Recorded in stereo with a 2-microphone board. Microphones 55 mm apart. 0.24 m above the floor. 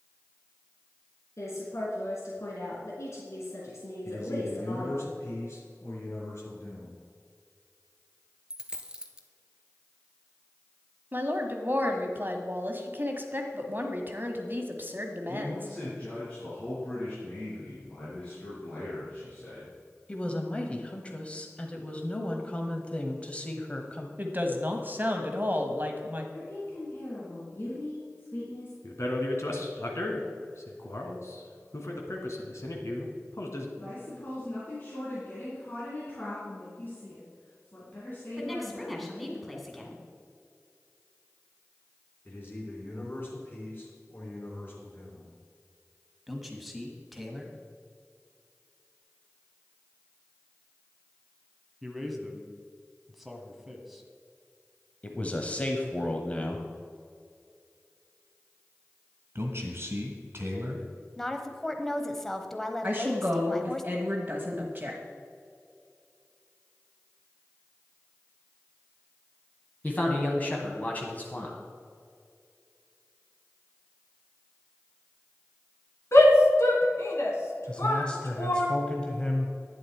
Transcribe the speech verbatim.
It is superfluous to point out that each of these subjects needs It at is least either a universal model. peace or universal doom. My Lord de Warenne, replied Wallace, you can expect but one return to these absurd You demands. mustn't judge the whole British Navy by Mister Blair, she said. She was a mighty huntress, and it was no uncommon thing to see her come. It does not sound at all like my... Her incomparable beauty, sweetness... You'd better leave it to us, Doctor, said Quarles, who for the purpose of this interview posed as... I suppose nothing short of getting caught in a trap will make you see it, so I'd better say... But next spring I shall leave the place again. It is either universal peace or universal doom. Don't you see, Taylor? He raised them and saw her face. It was a safe world now. Don't you see, Taylor? Not if the court knows itself do I let I should go my horse. If Edward doesn't object. He found a young shepherd watching his flock. His master had spoken to him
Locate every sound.
1.4 s a woman speaking: 65° left (ahead or behind), 2.5 m
4.0 s a man speaking: 60° left (ahead or behind), 3.5 m
8.5 s a dropped coin: 15° right (ahead or behind), 1.0 m
11.1 s a woman speaking: 40° right (ahead or behind), 1.4 m
15.3 s a man speaking: 25° left (ahead or behind), 4.5 m
20.1 s a woman speaking: 25° left (ahead or behind), 1.3 m
24.2 s a woman speaking: 35° right (ahead or behind), 1.3 m
26.3 s a woman speaking: 45° left (ahead or behind), 3 m
28.8 s a man speaking: 65° left (ahead or behind), 2 m
33.8 s a woman speaking: 40° left (ahead or behind), 3 m
38.4 s a woman speaking: centre (ahead or behind), 2 m
42.2 s a man speaking: 40° left (ahead or behind), 3.5 m
46.3 s a man speaking: 5° right (ahead or behind), 1.6 m
51.8 s a man speaking: centre (ahead or behind), 1.6 m
55.0 s a man speaking: 25° left (ahead or behind), 1.0 m
59.4 s a man speaking: 50° right (ahead or behind), 1.7 m
61.2 s a woman speaking: 5° left (ahead or behind), 0.9 m
62.8 s a woman speaking: 30° right (ahead or behind), 1.3 m
69.8 s a man speaking: 30° left (ahead or behind), 1.6 m
76.1 s a shout: 60° left (ahead or behind), 2.5 m
77.7 s a man speaking: 20° left (ahead or behind), 1.4 m